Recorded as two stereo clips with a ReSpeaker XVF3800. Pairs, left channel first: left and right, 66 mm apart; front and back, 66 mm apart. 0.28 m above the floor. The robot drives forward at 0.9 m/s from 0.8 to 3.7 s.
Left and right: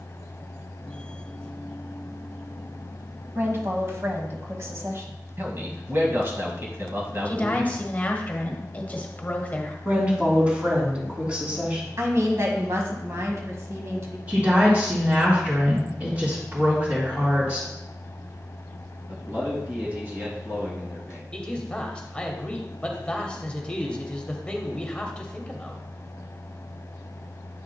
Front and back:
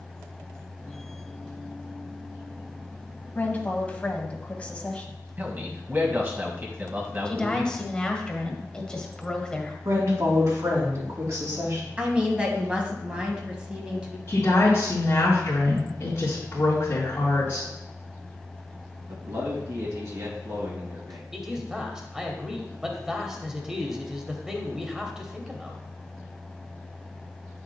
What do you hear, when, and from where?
3.4 s a woman speaking: 50° right, 1.5 m; by 5.2 s 65° right, 1.4 m
5.4 s a man speaking: 130° right, 1.8 m
7.2 s a woman speaking: 60° left, 1.2 m
9.8 s a woman speaking: 160° right, 3 m
12.0 s a woman speaking: 110° right, 1.7 m
14.3 s a woman speaking: 35° right, 2 m
19.1 s a man speaking: 150° right, 3 m
21.3 s a man speaking: 115° left, 1.1 m